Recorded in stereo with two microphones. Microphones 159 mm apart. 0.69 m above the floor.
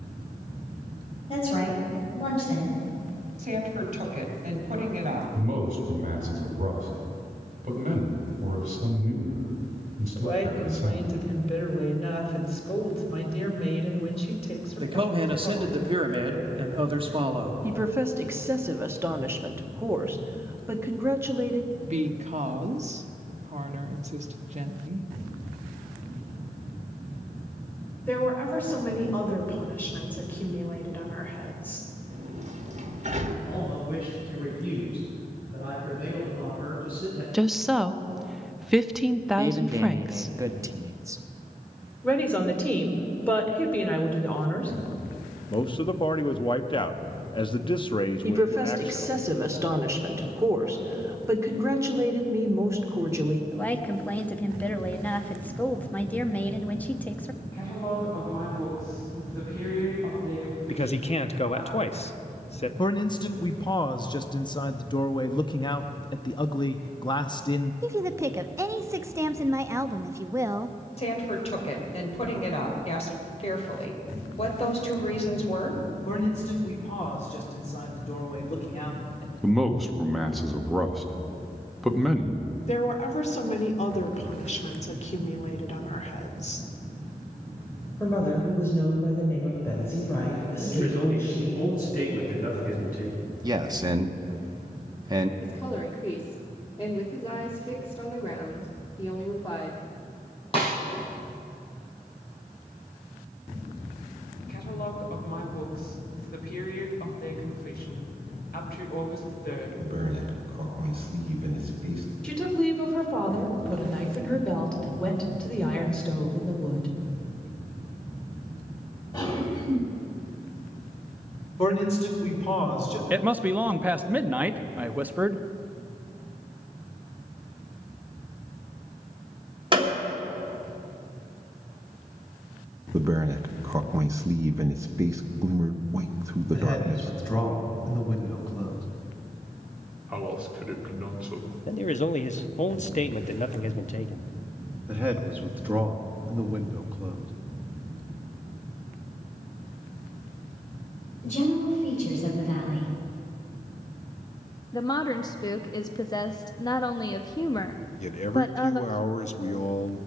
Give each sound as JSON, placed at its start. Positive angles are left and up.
{"t": 1.3, "sound": "a woman speaking", "side_deg": 35, "distance_m": 5.0}
{"t": 3.4, "sound": "a woman speaking", "side_deg": -50, "distance_m": 3.5}
{"t": 5.3, "sound": "a man speaking", "side_deg": -50, "distance_m": 3.0}
{"t": 10.2, "sound": "a woman speaking", "side_deg": 40, "distance_m": 3.0}
{"t": 14.8, "sound": "a man speaking", "side_deg": -35, "distance_m": 1.2}
{"t": 17.6, "sound": "a woman speaking", "side_deg": -15, "distance_m": 1.0}
{"t": 21.8, "sound": "a woman speaking", "side_deg": -45, "distance_m": 1.0}
{"t": 28.1, "sound": "a woman speaking", "side_deg": 10, "distance_m": 3.5}
{"t": 32.1, "sound": "a sliding door", "side_deg": -45, "distance_m": 1.3}
{"t": 33.5, "sound": "a man speaking", "side_deg": 65, "distance_m": 5.0}
{"t": 37.3, "sound": "a woman speaking", "side_deg": 0, "distance_m": 0.6}
{"t": 39.4, "sound": "a man speaking", "side_deg": -20, "distance_m": 0.8}
{"t": 42.0, "sound": "a woman speaking", "side_deg": 10, "distance_m": 1.9}
{"t": 45.5, "sound": "a man speaking", "side_deg": 30, "distance_m": 0.6}
{"t": 48.2, "sound": "a woman speaking", "side_deg": -20, "distance_m": 1.6}
{"t": 53.5, "sound": "a woman speaking", "side_deg": 10, "distance_m": 0.9}
{"t": 57.5, "sound": "a woman speaking", "side_deg": 20, "distance_m": 4.0}
{"t": 60.7, "sound": "a man speaking", "side_deg": 40, "distance_m": 0.7}
{"t": 62.8, "sound": "a man speaking", "side_deg": 30, "distance_m": 0.5}
{"t": 67.8, "sound": "a woman speaking", "side_deg": -20, "distance_m": 0.6}
{"t": 71.0, "sound": "a woman speaking", "side_deg": 40, "distance_m": 2.5}
{"t": 76.0, "sound": "a man speaking", "side_deg": 45, "distance_m": 2.0}
{"t": 79.4, "sound": "a man speaking", "side_deg": 0, "distance_m": 1.0}
{"t": 82.7, "sound": "a woman speaking", "side_deg": 45, "distance_m": 1.7}
{"t": 88.0, "sound": "a woman speaking", "side_deg": 15, "distance_m": 2.5}
{"t": 90.6, "sound": "a man speaking", "side_deg": 60, "distance_m": 6.5}
{"t": 93.4, "sound": "a man speaking", "side_deg": -25, "distance_m": 0.8}
{"t": 95.4, "sound": "a woman speaking", "side_deg": 30, "distance_m": 1.9}
{"t": 100.5, "sound": "a snare drum", "side_deg": 35, "distance_m": 5.5}
{"t": 104.5, "sound": "a woman speaking", "side_deg": 75, "distance_m": 3.0}
{"t": 109.8, "sound": "a man speaking", "side_deg": -40, "distance_m": 3.5}
{"t": 112.2, "sound": "a woman speaking", "side_deg": 5, "distance_m": 3.0}
{"t": 119.1, "sound": "a cough", "side_deg": 25, "distance_m": 3.0}
{"t": 121.6, "sound": "a man speaking", "side_deg": 40, "distance_m": 2.5}
{"t": 123.1, "sound": "a man speaking", "side_deg": -10, "distance_m": 0.6}
{"t": 129.7, "sound": "a gunshot", "side_deg": -30, "distance_m": 1.6}
{"t": 132.9, "sound": "a man speaking", "side_deg": -20, "distance_m": 0.6}
{"t": 136.5, "sound": "a man speaking", "side_deg": 20, "distance_m": 2.5}
{"t": 140.1, "sound": "a man speaking", "side_deg": -5, "distance_m": 2.0}
{"t": 141.7, "sound": "a man speaking", "side_deg": 50, "distance_m": 0.6}
{"t": 144.9, "sound": "a man speaking", "side_deg": -10, "distance_m": 1.0}
{"t": 151.2, "sound": "a woman speaking", "side_deg": 50, "distance_m": 2.5}
{"t": 154.7, "sound": "a woman speaking", "side_deg": 25, "distance_m": 0.5}
{"t": 158.0, "sound": "a man speaking", "side_deg": 45, "distance_m": 0.6}